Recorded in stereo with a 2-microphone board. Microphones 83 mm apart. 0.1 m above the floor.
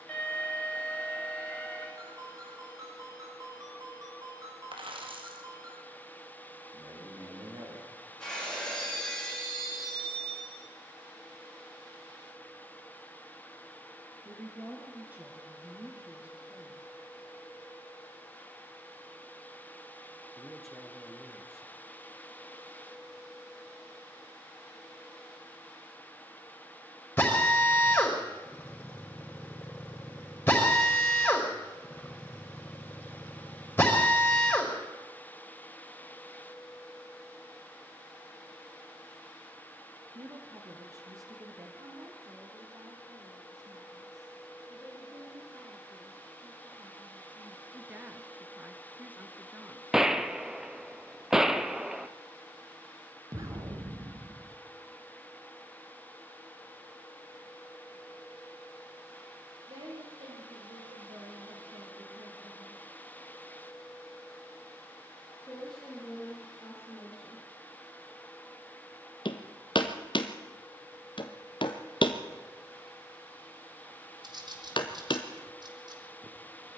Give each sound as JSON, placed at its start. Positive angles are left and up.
{"t": 0.1, "sound": "an alarm", "side_deg": 15, "distance_m": 6.5}
{"t": 2.0, "sound": "a ringtone", "side_deg": -45, "distance_m": 7.5}
{"t": 4.7, "sound": "a dropped coin", "side_deg": -75, "distance_m": 2.5}
{"t": 6.7, "sound": "a man speaking", "side_deg": -35, "distance_m": 6.0}
{"t": 8.2, "sound": "breaking glass", "side_deg": 10, "distance_m": 9.0}
{"t": 14.2, "sound": "a woman speaking", "side_deg": -20, "distance_m": 4.0}
{"t": 20.4, "sound": "a man speaking", "side_deg": 0, "distance_m": 3.0}
{"t": 27.2, "sound": "a drill", "side_deg": 25, "distance_m": 5.0}
{"t": 40.1, "sound": "a woman speaking", "side_deg": -45, "distance_m": 3.0}
{"t": 41.8, "sound": "a woman speaking", "side_deg": -45, "distance_m": 4.0}
{"t": 47.7, "sound": "a woman speaking", "side_deg": -20, "distance_m": 1.3}
{"t": 49.9, "sound": "a gunshot", "side_deg": -5, "distance_m": 0.8}
{"t": 53.3, "sound": "an explosion", "side_deg": -45, "distance_m": 2.0}
{"t": 59.7, "sound": "a woman speaking", "side_deg": -80, "distance_m": 8.5}
{"t": 65.4, "sound": "a woman speaking", "side_deg": 0, "distance_m": 4.5}
{"t": 69.2, "sound": "hammering", "side_deg": 65, "distance_m": 1.3}
{"t": 74.2, "sound": "a bird", "side_deg": -55, "distance_m": 2.5}